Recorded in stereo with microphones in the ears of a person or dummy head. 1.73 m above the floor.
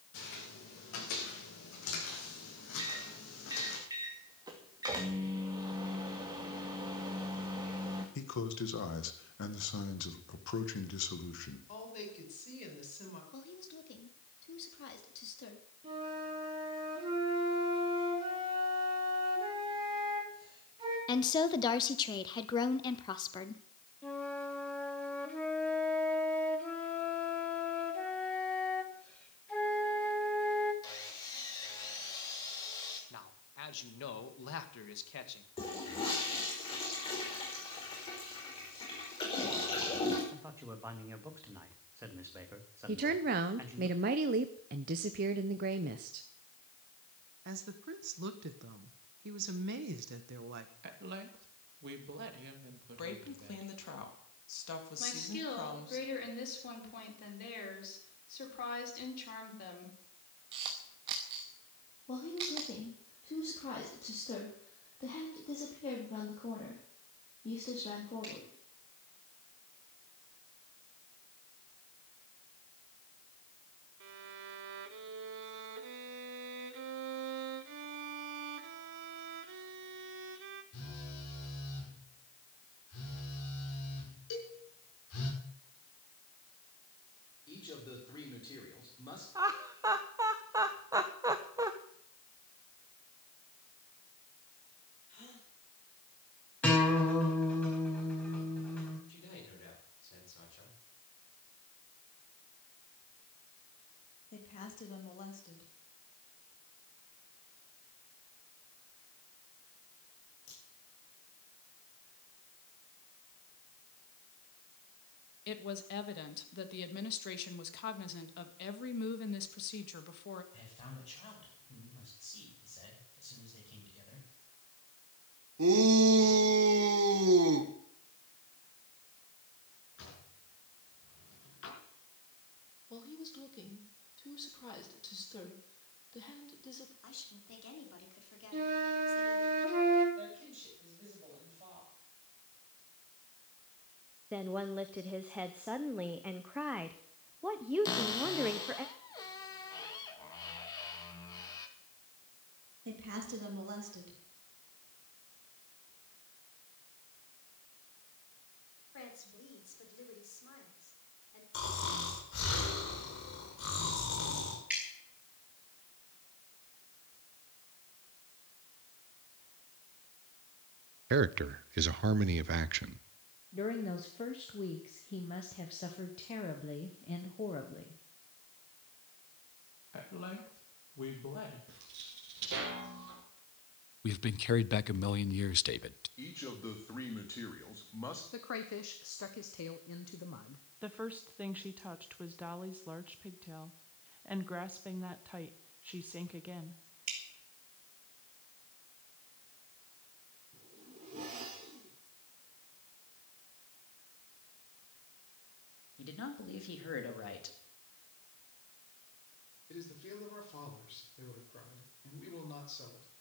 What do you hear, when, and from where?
0.1 s footsteps: 70° left (ahead or behind), 7.5 m
2.8 s a microwave: 20° right (ahead or behind), 2.5 m
8.2 s a man speaking: 65° left (ahead or behind), 2.0 m
11.7 s a woman speaking: 45° left (ahead or behind), 5.5 m
13.3 s a woman speaking: 60° left (ahead or behind), 3 m
15.8 s a flute: 25° right (ahead or behind), 4.5 m
21.1 s a woman speaking: 25° left (ahead or behind), 0.9 m
24.0 s a flute: 10° left (ahead or behind), 2 m
30.8 s sawing: 25° left (ahead or behind), 3 m
33.1 s a man speaking: 70° left (ahead or behind), 1.9 m
35.6 s a toilet flushing: 30° left (ahead or behind), 5.5 m
40.3 s a man speaking: 10° right (ahead or behind), 2 m
42.9 s a woman speaking: 35° right (ahead or behind), 0.7 m
47.5 s a woman speaking: 60° right (ahead or behind), 1.4 m
50.8 s a woman speaking: 55° right (ahead or behind), 2.5 m
53.0 s a woman speaking: 80° left, 3.5 m
55.0 s a woman speaking: 50° left (ahead or behind), 5.5 m
60.5 s a camera shutter: 20° right (ahead or behind), 1.1 m
62.1 s a woman speaking: 35° left (ahead or behind), 4 m
68.2 s a finger snap: 20° right (ahead or behind), 6 m
74.0 s a violin: 60° right (ahead or behind), 0.9 m
80.7 s a phone buzzing: 85° left, 5.5 m
84.3 s a cowbell: 70° left (ahead or behind), 5 m
87.5 s a man speaking: 20° left (ahead or behind), 5 m
89.3 s laughter: 20° right (ahead or behind), 1.6 m
95.1 s a gasp: 45° left (ahead or behind), 9 m
96.6 s a guitar: 5° left (ahead or behind), 5 m
99.1 s a man speaking: 60° left (ahead or behind), 8 m
104.3 s a woman speaking: 40° left (ahead or behind), 2.5 m
110.5 s a crack: 45° left (ahead or behind), 7.5 m
115.5 s a woman speaking: 60° left (ahead or behind), 1.8 m
120.5 s a man speaking: 35° left (ahead or behind), 8 m
125.6 s a shout: 85° right, 1.8 m
130.0 s a drawer: 75° left (ahead or behind), 5 m
132.9 s a woman speaking: 20° left (ahead or behind), 3.5 m
137.0 s a woman speaking: 75° left (ahead or behind), 4 m
138.5 s a flute: 50° right (ahead or behind), 3.5 m
140.2 s a woman speaking: 40° right (ahead or behind), 7 m
144.3 s a woman speaking: 5° right (ahead or behind), 0.8 m
147.8 s a cupboard door: 20° left (ahead or behind), 1.4 m
152.8 s a woman speaking: 60° right (ahead or behind), 3 m
158.9 s a woman speaking: 85° left, 5 m
161.5 s snoring: 65° left (ahead or behind), 5 m
164.7 s dripping: 5° right (ahead or behind), 5.5 m
171.1 s a man speaking: 55° right (ahead or behind), 0.5 m
173.5 s a woman speaking: 30° left (ahead or behind), 1.4 m
179.9 s a woman speaking: 75° left (ahead or behind), 2.5 m
181.7 s footsteps: 50° right (ahead or behind), 2.5 m; by 183.2 s 55° right (ahead or behind), 3 m
184.0 s a man speaking: 55° left (ahead or behind), 0.5 m
186.2 s a man speaking: 15° left (ahead or behind), 2.5 m
188.3 s a woman speaking: 80° left, 1.2 m
190.8 s a woman speaking: 5° right (ahead or behind), 0.9 m
197.1 s dripping: 45° right (ahead or behind), 2.5 m
200.5 s a zipper: 25° right (ahead or behind), 1.4 m
206.0 s a man speaking: 75° left (ahead or behind), 2.5 m
209.7 s a man speaking: 60° left (ahead or behind), 5 m